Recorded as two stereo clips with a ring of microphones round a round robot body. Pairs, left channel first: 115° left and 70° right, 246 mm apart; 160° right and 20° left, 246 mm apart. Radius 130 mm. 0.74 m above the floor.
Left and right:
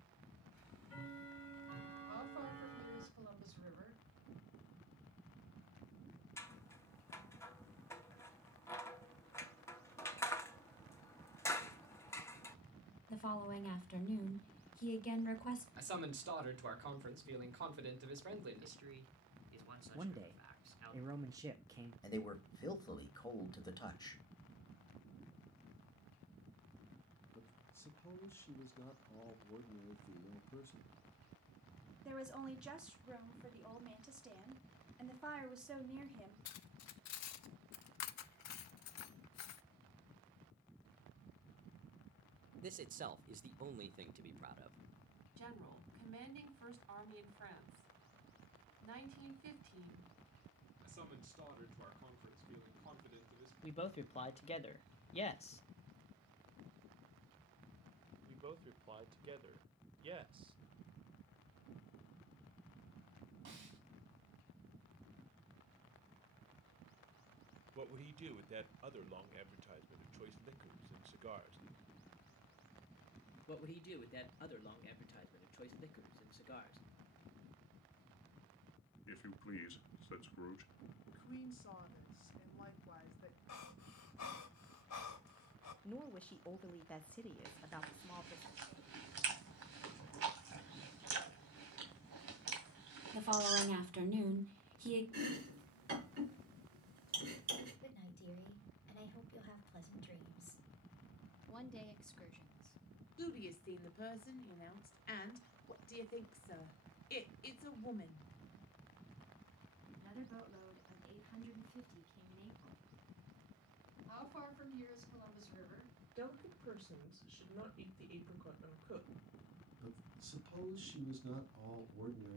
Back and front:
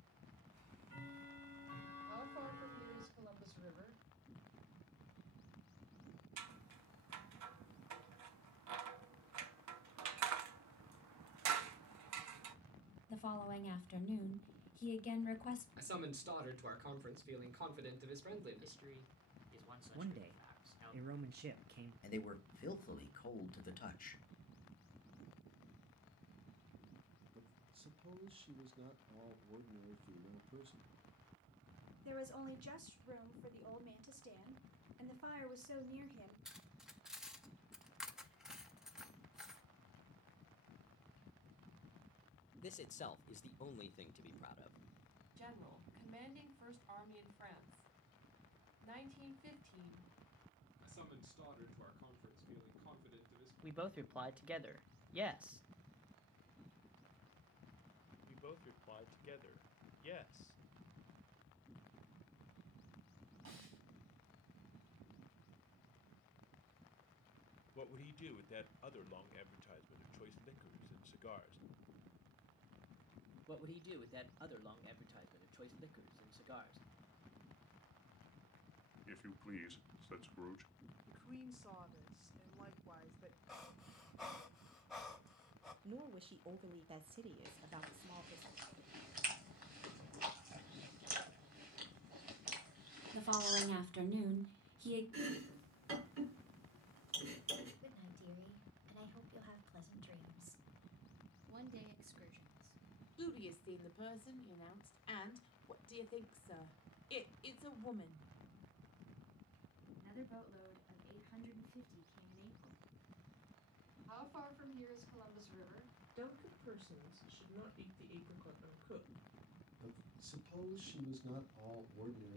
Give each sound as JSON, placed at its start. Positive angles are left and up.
{"t": 0.5, "sound": "ticking", "azimuth_deg": 20, "distance_m": 3.0}
{"t": 2.1, "sound": "a woman speaking", "azimuth_deg": -25, "distance_m": 2.5}
{"t": 6.4, "sound": "scissors", "azimuth_deg": 35, "distance_m": 0.6}
{"t": 13.1, "sound": "a woman speaking", "azimuth_deg": 155, "distance_m": 1.3}
{"t": 15.8, "sound": "a man speaking", "azimuth_deg": -25, "distance_m": 1.9}
{"t": 18.6, "sound": "a man speaking", "azimuth_deg": -50, "distance_m": 1.8}
{"t": 19.9, "sound": "a man speaking", "azimuth_deg": 0, "distance_m": 0.5}
{"t": 22.0, "sound": "a man speaking", "azimuth_deg": 175, "distance_m": 1.2}
{"t": 27.3, "sound": "a man speaking", "azimuth_deg": 45, "distance_m": 1.0}
{"t": 32.0, "sound": "a woman speaking", "azimuth_deg": 20, "distance_m": 2.0}
{"t": 36.5, "sound": "cutlery clinking", "azimuth_deg": 110, "distance_m": 0.6}
{"t": 42.6, "sound": "a man speaking", "azimuth_deg": -110, "distance_m": 0.5}
{"t": 45.4, "sound": "a woman speaking", "azimuth_deg": -35, "distance_m": 2.0}
{"t": 50.8, "sound": "a man speaking", "azimuth_deg": -15, "distance_m": 1.7}
{"t": 53.6, "sound": "a man speaking", "azimuth_deg": 100, "distance_m": 0.6}
{"t": 58.3, "sound": "a man speaking", "azimuth_deg": -120, "distance_m": 0.6}
{"t": 63.5, "sound": "a snare drum", "azimuth_deg": -20, "distance_m": 2.5}
{"t": 67.8, "sound": "a man speaking", "azimuth_deg": -115, "distance_m": 0.6}
{"t": 73.5, "sound": "a man speaking", "azimuth_deg": 85, "distance_m": 1.2}
{"t": 79.1, "sound": "a man speaking", "azimuth_deg": 115, "distance_m": 0.8}
{"t": 81.1, "sound": "a woman speaking", "azimuth_deg": 110, "distance_m": 1.2}
{"t": 83.5, "sound": "breathing", "azimuth_deg": 110, "distance_m": 1.2}
{"t": 85.8, "sound": "a woman speaking", "azimuth_deg": 35, "distance_m": 0.6}
{"t": 87.5, "sound": "chewing", "azimuth_deg": -35, "distance_m": 2.0}
{"t": 93.1, "sound": "a woman speaking", "azimuth_deg": -15, "distance_m": 1.8}
{"t": 95.1, "sound": "chopping", "azimuth_deg": -15, "distance_m": 5.5}
{"t": 97.8, "sound": "a woman speaking", "azimuth_deg": 65, "distance_m": 2.5}
{"t": 101.5, "sound": "a woman speaking", "azimuth_deg": 25, "distance_m": 1.1}
{"t": 103.2, "sound": "a woman speaking", "azimuth_deg": 145, "distance_m": 1.1}
{"t": 110.0, "sound": "a woman speaking", "azimuth_deg": -30, "distance_m": 3.5}
{"t": 114.1, "sound": "a woman speaking", "azimuth_deg": -10, "distance_m": 5.5}
{"t": 116.2, "sound": "a woman speaking", "azimuth_deg": -10, "distance_m": 3.0}
{"t": 119.8, "sound": "a man speaking", "azimuth_deg": -30, "distance_m": 2.0}